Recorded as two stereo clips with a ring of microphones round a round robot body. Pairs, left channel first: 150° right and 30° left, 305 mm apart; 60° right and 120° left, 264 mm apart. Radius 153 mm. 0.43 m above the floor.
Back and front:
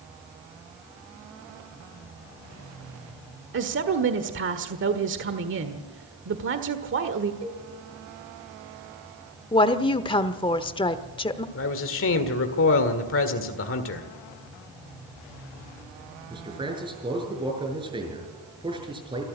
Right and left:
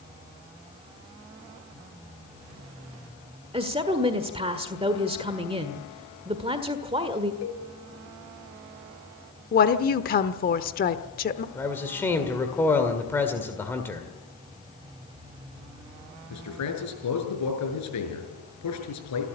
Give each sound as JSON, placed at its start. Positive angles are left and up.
{"t": 3.5, "sound": "a woman speaking", "azimuth_deg": 60, "distance_m": 1.4}
{"t": 7.4, "sound": "a cowbell", "azimuth_deg": -40, "distance_m": 2.0}
{"t": 9.5, "sound": "a woman speaking", "azimuth_deg": -85, "distance_m": 1.0}
{"t": 11.6, "sound": "a man speaking", "azimuth_deg": -140, "distance_m": 1.8}
{"t": 16.3, "sound": "a man speaking", "azimuth_deg": -45, "distance_m": 5.5}